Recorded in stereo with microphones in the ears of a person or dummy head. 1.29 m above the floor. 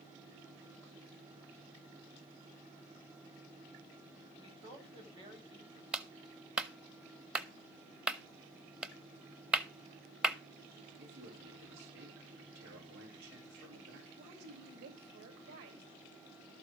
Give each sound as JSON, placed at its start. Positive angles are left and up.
{"t": 4.4, "sound": "a woman speaking", "side_deg": -25, "distance_m": 7.0}
{"t": 5.9, "sound": "a clap", "side_deg": -5, "distance_m": 0.8}
{"t": 11.0, "sound": "a man speaking", "side_deg": -70, "distance_m": 4.5}
{"t": 14.2, "sound": "a woman speaking", "side_deg": -65, "distance_m": 3.0}